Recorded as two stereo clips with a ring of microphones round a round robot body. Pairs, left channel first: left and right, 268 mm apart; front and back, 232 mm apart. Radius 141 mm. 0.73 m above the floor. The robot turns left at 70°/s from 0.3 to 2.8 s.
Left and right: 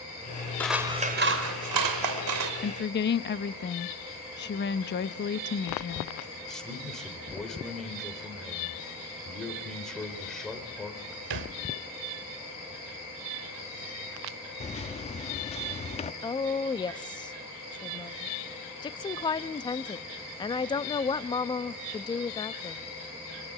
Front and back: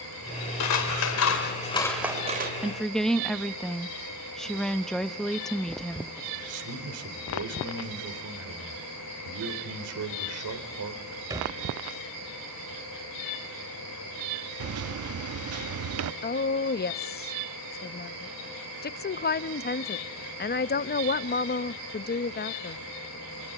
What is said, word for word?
And forgetting everything, she ran joyfully to meet him. Sweet machine, there's an angel from heaven. You have been shown the shortcut. Oh, yes, said Margaret. Dixon quite intended, and I don't know what Mamma would do without her.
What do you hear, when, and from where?
0.6 s scissors: 5° left, 2.5 m; by 2.5 s 125° right, 2.5 m
2.6 s a woman speaking: 100° left, 1.0 m; by 6.1 s 85° left, 1.0 m
6.5 s a man speaking: straight behind, 3.5 m
11.3 s a thud: 100° right, 0.9 m
14.6 s a microwave: 160° left, 0.7 m
16.2 s a woman speaking: 20° left, 0.7 m